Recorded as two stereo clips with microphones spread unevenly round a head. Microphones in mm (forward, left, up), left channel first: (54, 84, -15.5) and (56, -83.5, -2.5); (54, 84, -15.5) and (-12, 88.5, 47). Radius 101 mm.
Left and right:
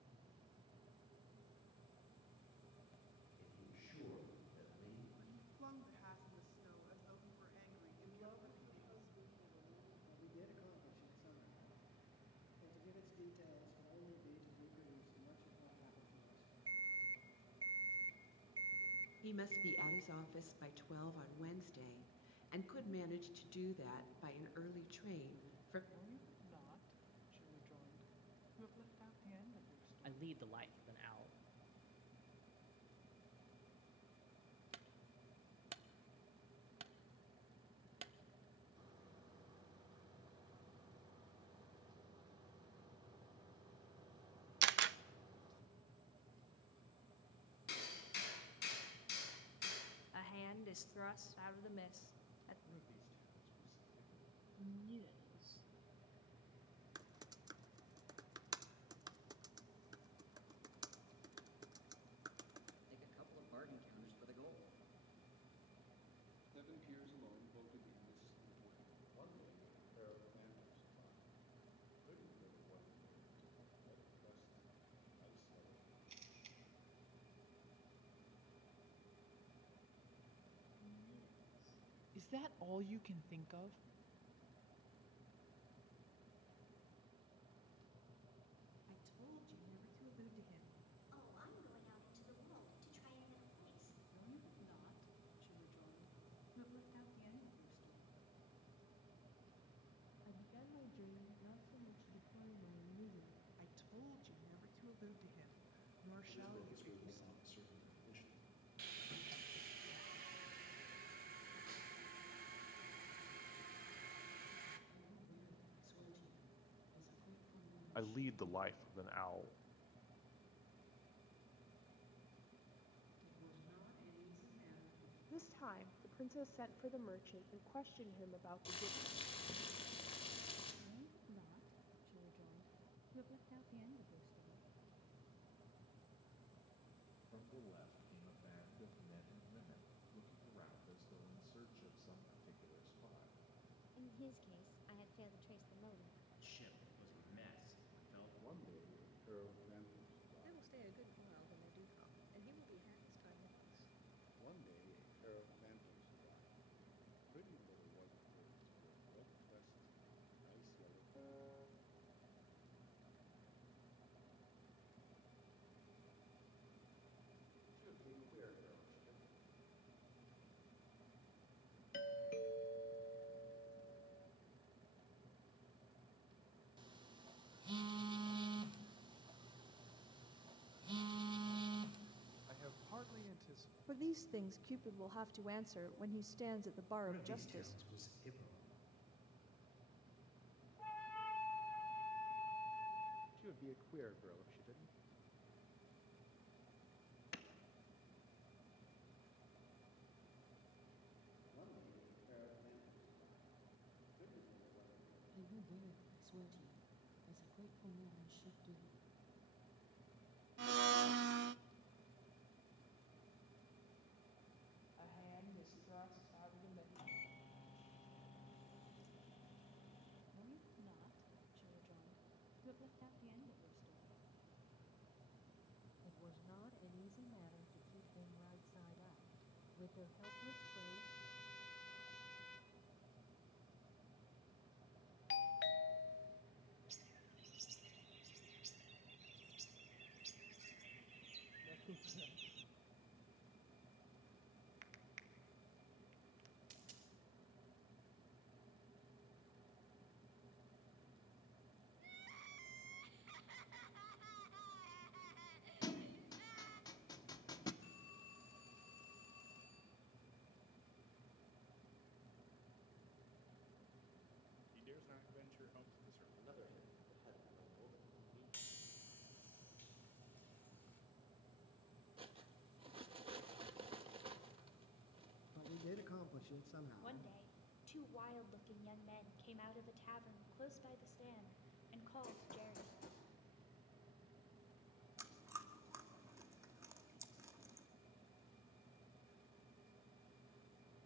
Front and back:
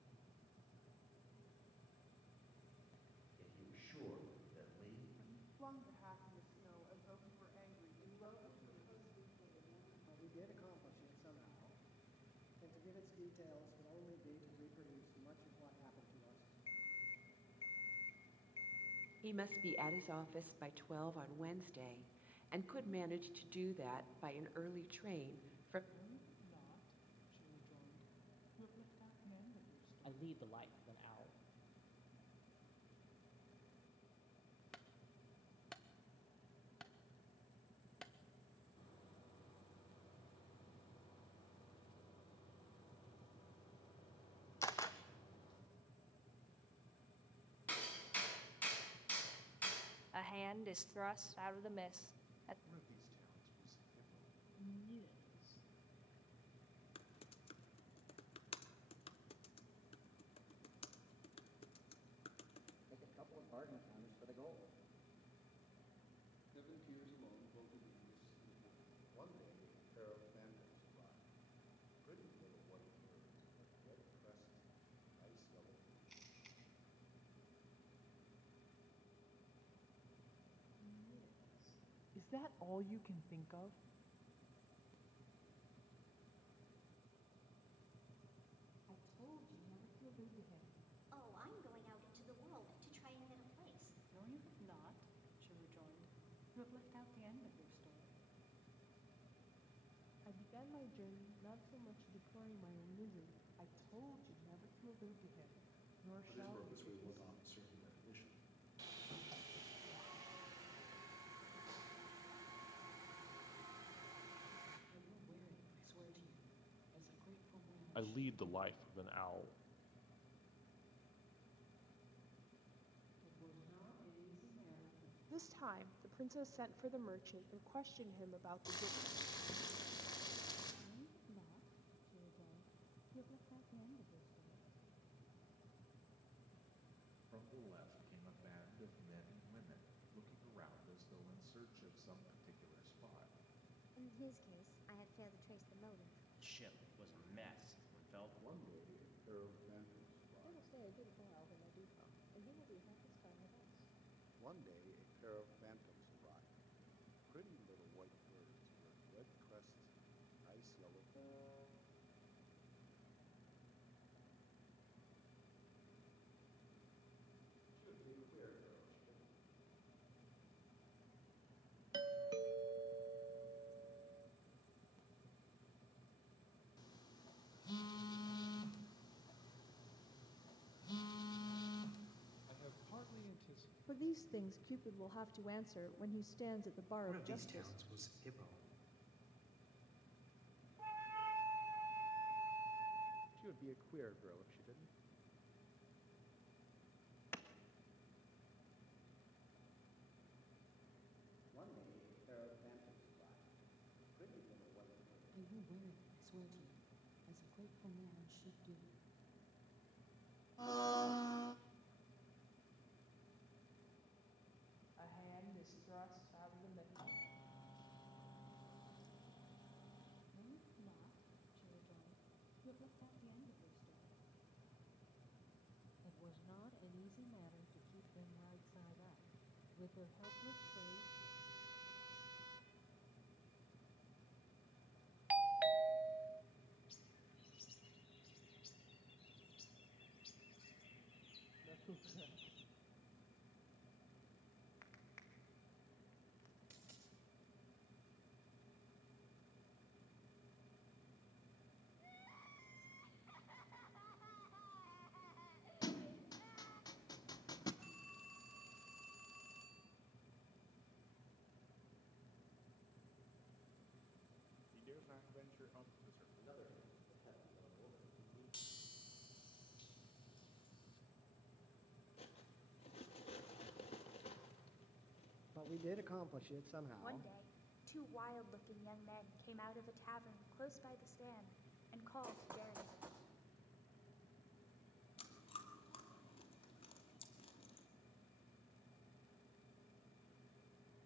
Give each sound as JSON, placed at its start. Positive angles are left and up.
{"t": 3.4, "sound": "a man speaking", "azimuth_deg": 70, "distance_m": 7.5}
{"t": 5.2, "sound": "a woman speaking", "azimuth_deg": -105, "distance_m": 3.5}
{"t": 8.0, "sound": "a woman speaking", "azimuth_deg": -45, "distance_m": 5.0}
{"t": 10.1, "sound": "a man speaking", "azimuth_deg": 55, "distance_m": 3.5}
{"t": 16.7, "sound": "an alarm clock", "azimuth_deg": -70, "distance_m": 0.9}
{"t": 19.2, "sound": "a woman speaking", "azimuth_deg": 115, "distance_m": 1.8}
{"t": 25.9, "sound": "a woman speaking", "azimuth_deg": -10, "distance_m": 2.5}
{"t": 30.0, "sound": "a man speaking", "azimuth_deg": -85, "distance_m": 0.9}
{"t": 34.7, "sound": "a clunk", "azimuth_deg": -130, "distance_m": 0.7}
{"t": 38.8, "sound": "a microwave", "azimuth_deg": -25, "distance_m": 4.5}
{"t": 44.6, "sound": "a camera shutter", "azimuth_deg": -95, "distance_m": 0.5}
{"t": 47.7, "sound": "hammering", "azimuth_deg": 70, "distance_m": 8.5}
{"t": 50.1, "sound": "a woman speaking", "azimuth_deg": 110, "distance_m": 1.1}
{"t": 52.6, "sound": "a man speaking", "azimuth_deg": 150, "distance_m": 1.6}
{"t": 54.6, "sound": "a woman speaking", "azimuth_deg": -45, "distance_m": 0.6}
{"t": 57.0, "sound": "typing on a keyboard", "azimuth_deg": -25, "distance_m": 0.9}
{"t": 62.9, "sound": "a man speaking", "azimuth_deg": -110, "distance_m": 3.0}
{"t": 66.5, "sound": "a man speaking", "azimuth_deg": -40, "distance_m": 3.0}
{"t": 69.1, "sound": "a man speaking", "azimuth_deg": 40, "distance_m": 7.0}
{"t": 76.1, "sound": "a camera shutter", "azimuth_deg": -135, "distance_m": 2.5}
{"t": 80.8, "sound": "a woman speaking", "azimuth_deg": 45, "distance_m": 1.8}
{"t": 82.2, "sound": "a woman speaking", "azimuth_deg": -120, "distance_m": 0.6}
{"t": 88.9, "sound": "a woman speaking", "azimuth_deg": -85, "distance_m": 2.5}
{"t": 91.1, "sound": "a woman speaking", "azimuth_deg": 115, "distance_m": 5.5}
{"t": 94.1, "sound": "a woman speaking", "azimuth_deg": 120, "distance_m": 4.0}
{"t": 100.2, "sound": "a woman speaking", "azimuth_deg": 75, "distance_m": 1.9}
{"t": 103.6, "sound": "a woman speaking", "azimuth_deg": -120, "distance_m": 2.5}
{"t": 106.3, "sound": "a man speaking", "azimuth_deg": 50, "distance_m": 6.0}
{"t": 108.8, "sound": "sawing", "azimuth_deg": -135, "distance_m": 1.8}
{"t": 114.9, "sound": "a woman speaking", "azimuth_deg": 120, "distance_m": 6.0}
{"t": 118.0, "sound": "a man speaking", "azimuth_deg": 40, "distance_m": 0.7}
{"t": 123.2, "sound": "a woman speaking", "azimuth_deg": -70, "distance_m": 4.0}
{"t": 125.3, "sound": "a woman speaking", "azimuth_deg": 170, "distance_m": 0.8}
{"t": 128.7, "sound": "boiling", "azimuth_deg": 35, "distance_m": 4.0}
{"t": 130.8, "sound": "a woman speaking", "azimuth_deg": -55, "distance_m": 1.0}
{"t": 137.3, "sound": "a man speaking", "azimuth_deg": 160, "distance_m": 2.5}
{"t": 144.0, "sound": "a woman speaking", "azimuth_deg": 105, "distance_m": 0.6}
{"t": 146.4, "sound": "a man speaking", "azimuth_deg": 100, "distance_m": 3.5}
{"t": 148.4, "sound": "a man speaking", "azimuth_deg": 180, "distance_m": 2.5}
{"t": 150.4, "sound": "a woman speaking", "azimuth_deg": -75, "distance_m": 1.6}
{"t": 154.4, "sound": "a man speaking", "azimuth_deg": 145, "distance_m": 1.1}
{"t": 161.1, "sound": "a piano", "azimuth_deg": 5, "distance_m": 3.0}
{"t": 167.8, "sound": "a man speaking", "azimuth_deg": -25, "distance_m": 9.0}
{"t": 171.9, "sound": "a doorbell", "azimuth_deg": 145, "distance_m": 1.2}
{"t": 176.8, "sound": "a phone buzzing", "azimuth_deg": -25, "distance_m": 1.1}
{"t": 182.5, "sound": "a man speaking", "azimuth_deg": -25, "distance_m": 1.4}
{"t": 183.9, "sound": "a woman speaking", "azimuth_deg": -115, "distance_m": 0.7}
{"t": 187.1, "sound": "a man speaking", "azimuth_deg": 140, "distance_m": 5.0}
{"t": 190.8, "sound": "a flute", "azimuth_deg": 175, "distance_m": 0.8}
{"t": 193.4, "sound": "a man speaking", "azimuth_deg": -170, "distance_m": 0.7}
{"t": 197.3, "sound": "a clap", "azimuth_deg": 75, "distance_m": 1.9}
{"t": 201.5, "sound": "a man speaking", "azimuth_deg": 50, "distance_m": 4.5}
{"t": 205.3, "sound": "a woman speaking", "azimuth_deg": -160, "distance_m": 2.0}
{"t": 210.6, "sound": "a blender", "azimuth_deg": -90, "distance_m": 0.5}
{"t": 215.0, "sound": "a woman speaking", "azimuth_deg": 30, "distance_m": 3.0}
{"t": 216.9, "sound": "a microwave", "azimuth_deg": 45, "distance_m": 1.7}
{"t": 220.3, "sound": "a woman speaking", "azimuth_deg": -40, "distance_m": 3.0}
{"t": 226.0, "sound": "a woman speaking", "azimuth_deg": 20, "distance_m": 1.0}
{"t": 230.2, "sound": "a trumpet", "azimuth_deg": 180, "distance_m": 1.5}
{"t": 235.3, "sound": "a doorbell", "azimuth_deg": 125, "distance_m": 0.9}
{"t": 236.9, "sound": "a bird", "azimuth_deg": -45, "distance_m": 0.8}
{"t": 241.6, "sound": "a crack", "azimuth_deg": -115, "distance_m": 1.3}
{"t": 246.7, "sound": "a dropped coin", "azimuth_deg": -140, "distance_m": 3.5}
{"t": 252.0, "sound": "crying", "azimuth_deg": -95, "distance_m": 0.9}
{"t": 255.8, "sound": "a thud", "azimuth_deg": 80, "distance_m": 1.3}
{"t": 257.8, "sound": "a phone ringing", "azimuth_deg": 90, "distance_m": 9.5}
{"t": 264.7, "sound": "a man speaking", "azimuth_deg": -135, "distance_m": 1.6}
{"t": 266.4, "sound": "a man speaking", "azimuth_deg": -35, "distance_m": 6.0}
{"t": 268.5, "sound": "a chime", "azimuth_deg": 10, "distance_m": 3.0}
{"t": 272.2, "sound": "cutlery clinking", "azimuth_deg": -40, "distance_m": 1.6}
{"t": 275.6, "sound": "a man speaking", "azimuth_deg": 105, "distance_m": 1.1}
{"t": 277.0, "sound": "a woman speaking", "azimuth_deg": 40, "distance_m": 1.9}
{"t": 282.2, "sound": "running footsteps", "azimuth_deg": 140, "distance_m": 5.0}
{"t": 285.2, "sound": "chewing", "azimuth_deg": -20, "distance_m": 2.5}